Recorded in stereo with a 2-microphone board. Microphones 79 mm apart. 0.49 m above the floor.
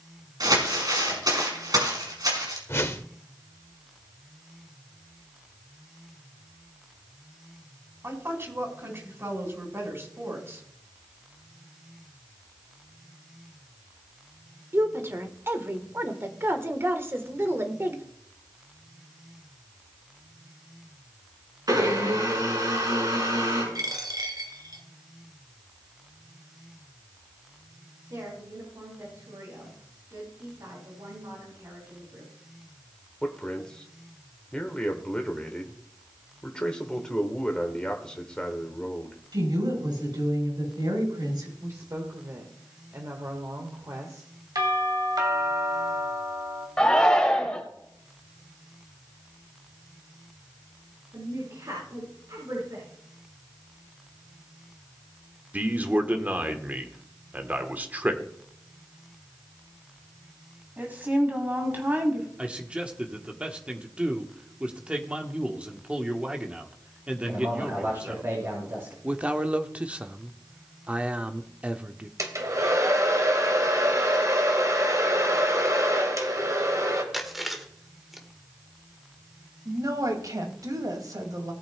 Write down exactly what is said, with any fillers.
I thought you up-country fellows were better sports. Jupiter and every one of the gods and goddesses, little and big. There, the uniform Vectorio stood beside the one modern carriage in the group. Footprints, nearly obliterated, were traceable to a wood on the opposite side of the road. She knew it was the doing of the fairy prince. We spoke of it, and of our long quest. A new cat with everything. These were denied me, and I was tricked. It seemed a long time before. I suggested that the best thing to do was to take my mules and pull your wagon out, and then get your horse out. With our love to some, I am ever due. No, I can't do that, said the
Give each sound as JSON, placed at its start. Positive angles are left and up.
{"t": 0.4, "sound": "crumpling", "side_deg": -60, "distance_m": 5.0}
{"t": 2.7, "sound": "a whoosh", "side_deg": 35, "distance_m": 1.1}
{"t": 8.0, "sound": "a woman speaking", "side_deg": -35, "distance_m": 3.5}
{"t": 14.7, "sound": "a woman speaking", "side_deg": -35, "distance_m": 1.6}
{"t": 21.7, "sound": "a blender", "side_deg": -65, "distance_m": 5.5}
{"t": 23.8, "sound": "a dropped coin", "side_deg": -60, "distance_m": 1.9}
{"t": 28.1, "sound": "a woman speaking", "side_deg": -60, "distance_m": 5.5}
{"t": 33.2, "sound": "a man speaking", "side_deg": 10, "distance_m": 1.3}
{"t": 39.3, "sound": "a woman speaking", "side_deg": -75, "distance_m": 8.0}
{"t": 41.6, "sound": "a woman speaking", "side_deg": -50, "distance_m": 1.8}
{"t": 44.5, "sound": "a doorbell", "side_deg": -65, "distance_m": 3.5}
{"t": 46.8, "sound": "a shout", "side_deg": 15, "distance_m": 1.7}
{"t": 51.1, "sound": "a woman speaking", "side_deg": -60, "distance_m": 6.5}
{"t": 55.5, "sound": "a man speaking", "side_deg": -25, "distance_m": 1.4}
{"t": 60.8, "sound": "a woman speaking", "side_deg": -25, "distance_m": 3.0}
{"t": 62.4, "sound": "a man speaking", "side_deg": -15, "distance_m": 1.3}
{"t": 67.3, "sound": "a man speaking", "side_deg": -40, "distance_m": 4.5}
{"t": 69.0, "sound": "a man speaking", "side_deg": -20, "distance_m": 0.8}
{"t": 72.2, "sound": "a hair dryer", "side_deg": -50, "distance_m": 1.7}
{"t": 77.1, "sound": "chewing", "side_deg": -5, "distance_m": 1.7}
{"t": 79.7, "sound": "a woman speaking", "side_deg": -55, "distance_m": 2.5}